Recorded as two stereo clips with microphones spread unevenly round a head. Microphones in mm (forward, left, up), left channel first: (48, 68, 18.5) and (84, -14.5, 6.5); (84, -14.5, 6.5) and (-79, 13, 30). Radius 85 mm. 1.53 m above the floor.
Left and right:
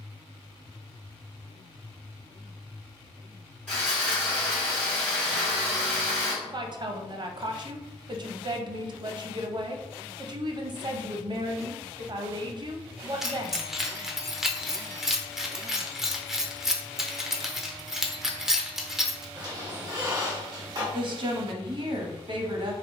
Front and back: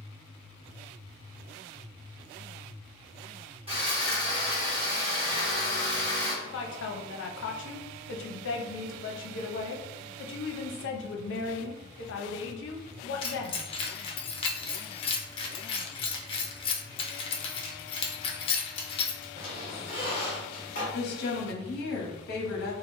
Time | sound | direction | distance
3.7 | sawing | 175° left | 1.3 m
6.4 | a woman speaking | 25° right | 0.6 m
13.2 | keys jangling | 35° left | 0.5 m
19.4 | a squeak | 50° right | 1.4 m
20.9 | a woman speaking | 40° right | 0.8 m